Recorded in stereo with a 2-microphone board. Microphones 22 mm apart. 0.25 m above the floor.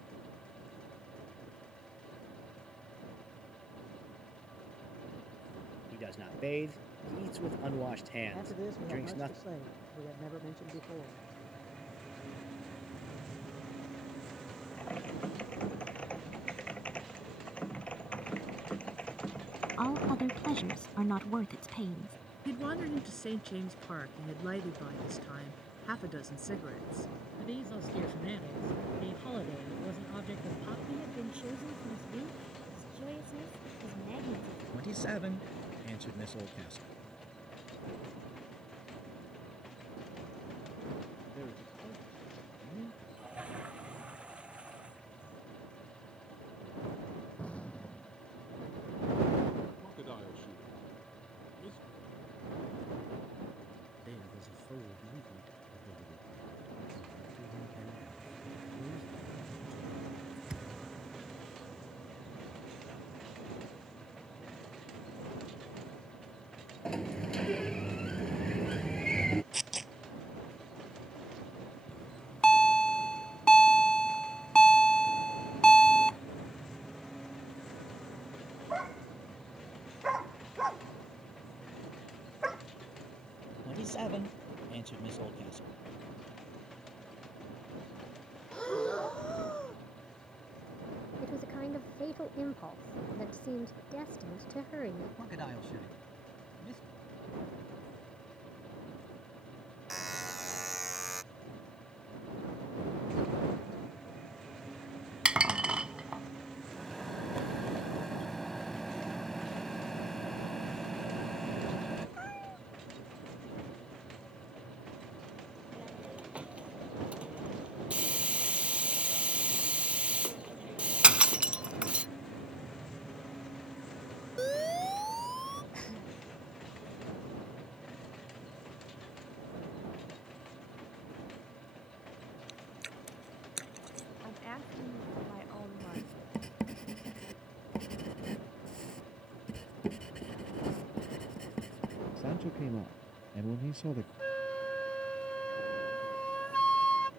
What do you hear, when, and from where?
5.9 s a man speaking: 5° right (ahead or behind)
8.3 s a man speaking: centre (ahead or behind)
14.8 s typing on a keyboard: 75° left (ahead or behind)
19.8 s a woman speaking: 45° left (ahead or behind)
22.4 s a woman speaking: 25° left (ahead or behind)
27.4 s a man speaking: 50° left (ahead or behind)
30.9 s a woman speaking: 45° right (ahead or behind)
34.7 s a man speaking: 40° left (ahead or behind)
41.3 s a man speaking: 70° left (ahead or behind)
43.2 s a toilet flushing: 60° right (ahead or behind)
47.4 s an explosion: 75° left (ahead or behind)
49.8 s a man speaking: 60° left (ahead or behind)
54.0 s a man speaking: 15° right (ahead or behind)
60.5 s a thud: 45° right (ahead or behind)
66.8 s a sliding door: 30° left (ahead or behind)
69.5 s tearing paper: 5° right (ahead or behind)
71.9 s a bell: 40° left (ahead or behind)
78.7 s a dog barking: 20° right (ahead or behind)
83.7 s a man speaking: 30° left (ahead or behind)
88.5 s breathing: 45° left (ahead or behind)
91.2 s a woman speaking: 75° left (ahead or behind)
95.2 s a man speaking: 40° left (ahead or behind)
99.9 s a buzzer: 10° right (ahead or behind)
105.2 s dishes clattering: 50° right (ahead or behind)
106.7 s a microwave: 10° left (ahead or behind)
112.2 s a cat meowing: 45° left (ahead or behind)
115.7 s a hiss: 70° right (ahead or behind)
121.0 s breaking glass: 65° right (ahead or behind)
124.4 s a siren: 15° left (ahead or behind)
125.7 s a cough: 60° left (ahead or behind)
132.5 s chewing: 15° right (ahead or behind)
134.2 s a woman speaking: 65° left (ahead or behind)
135.8 s writing: 35° left (ahead or behind)
142.2 s a man speaking: 45° right (ahead or behind)
144.2 s a flute: 70° left (ahead or behind)